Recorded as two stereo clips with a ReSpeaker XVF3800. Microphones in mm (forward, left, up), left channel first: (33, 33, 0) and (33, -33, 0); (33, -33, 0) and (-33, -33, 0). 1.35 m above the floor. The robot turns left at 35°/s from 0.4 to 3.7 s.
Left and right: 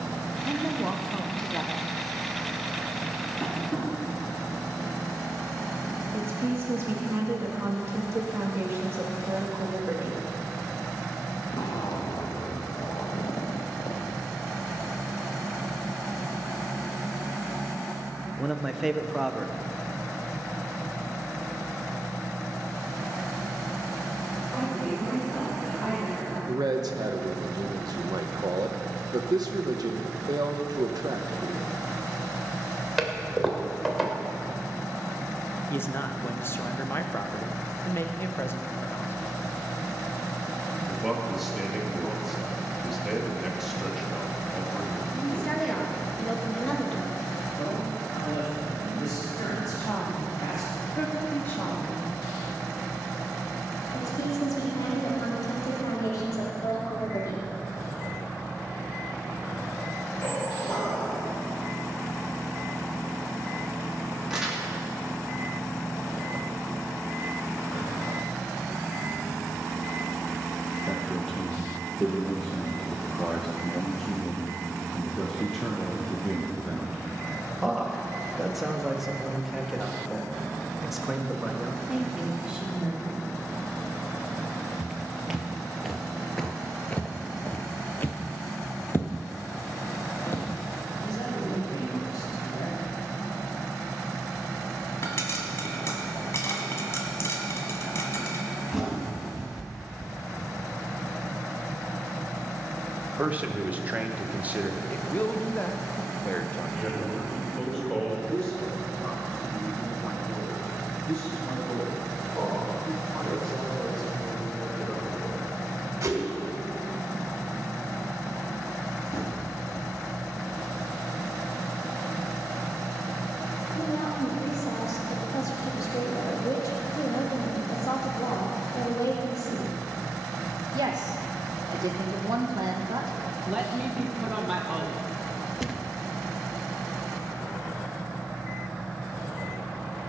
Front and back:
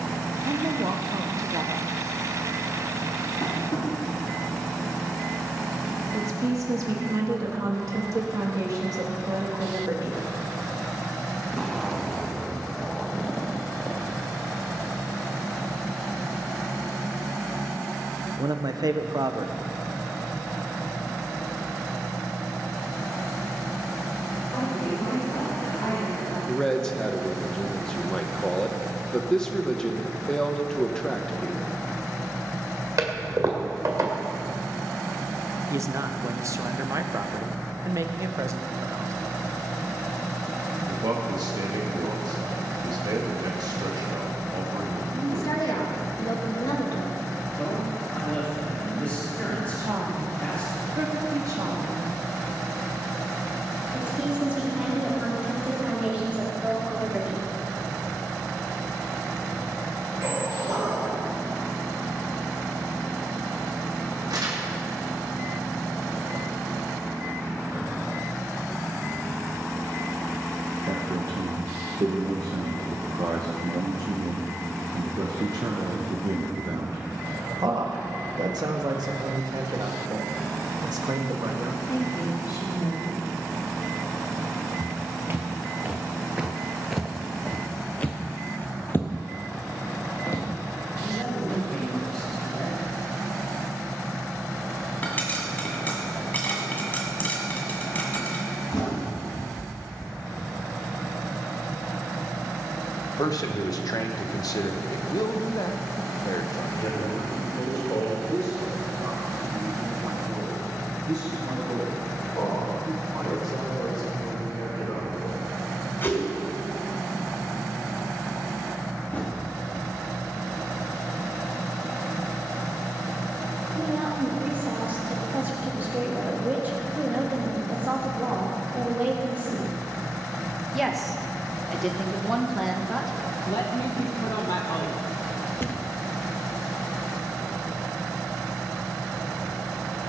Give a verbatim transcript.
and you'll walk home together. Its peace must be founded upon the tested foundations of political liberty. One of my favorite proverbs. The Reds had a religion, as you might call it, but this religion failed to attract people. He is not going to surrender my property and making it present in the house. The buck was standing alongside, his head and neck stretched out, offering the food. Sorry, it opened another door. Oh, uh, the skirts. Charming. That's perfectly charming. Its peace must be founded upon the tested foundations of political liberty. Chapter two. The little son cries of one too many, and thus eternal is the wind without. Ah, that sounds like something we can't get out of bed. Exclaimed the butler. Thank you, she murmured. Is that a little baby or something there? A person who is trained to consider that it will do that very funny. Gentlemen, close call. This is my goal. This is my goal. Oh, that sounds like something we can't get out of bed. Coming out from the priest's house, the professor took a straight road, which, through an opening in the basaltic wall, led away from the sea. Yes, I did think of one plan, but let me be put on my own.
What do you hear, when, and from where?
0.5 s a woman speaking: 160° right, 1.0 m; by 1.9 s 145° left, 1.0 m
3.4 s tapping: 25° left, 3.5 m; by 3.9 s 15° left, 3.5 m
6.1 s a woman speaking: 140° right, 2 m
11.5 s a zipper: 90° left, 1.1 m
18.4 s a man speaking: 175° right, 0.8 m
24.5 s a woman speaking: 20° left, 6 m
26.5 s a man speaking: 75° right, 1.2 m
33.0 s a toilet flushing: straight behind, 1.5 m
35.7 s a man speaking: 140° left, 0.7 m
40.9 s a man speaking: 175° right, 1.8 m
45.3 s a woman speaking: 20° left, 2 m
47.6 s a man speaking: 75° left, 4 m
49.8 s a woman speaking: 150° left, 1.9 m
53.9 s a woman speaking: 115° left, 3 m
60.2 s a squeak: 145° left, 5 m
64.3 s crumpling: 170° right, 3 m
70.9 s a man speaking: 175° left, 1.4 m
77.6 s a man speaking: 175° right, 1.7 m
81.9 s a woman speaking: 10° right, 3 m
84.8 s footsteps: 160° right, 1.8 m; by 90.5 s 45° left, 3 m
91.0 s a man speaking: 80° left, 5 m
95.0 s a pop: 60° left, 1.8 m
98.7 s a bird: 5° right, 6 m
103.1 s a man speaking: 25° right, 1.1 m
104.9 s a man speaking: 25° left, 0.8 m
106.7 s a man speaking: 10° left, 5.5 m
108.2 s a man speaking: 170° left, 6 m
112.3 s a man speaking: 5° left, 4.5 m
116.0 s a whoosh: 55° right, 2.5 m
119.1 s a bird: 70° left, 3 m
123.8 s a woman speaking: 120° left, 2.5 m
130.7 s a woman speaking: 90° right, 1.8 m
133.5 s a man speaking: 15° right, 1.3 m
135.6 s a thud: 10° right, 0.7 m